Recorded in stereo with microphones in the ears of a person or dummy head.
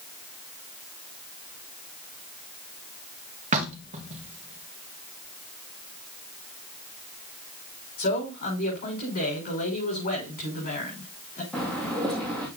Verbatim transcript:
So, on the appointed day, the lady was wedded to the Baron.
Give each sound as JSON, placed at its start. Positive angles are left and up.
{"t": 3.5, "sound": "knocking", "side_deg": -40, "distance_m": 1.7}
{"t": 8.0, "sound": "a man speaking", "side_deg": 50, "distance_m": 6.0}
{"t": 11.5, "sound": "footsteps", "side_deg": 5, "distance_m": 3.5}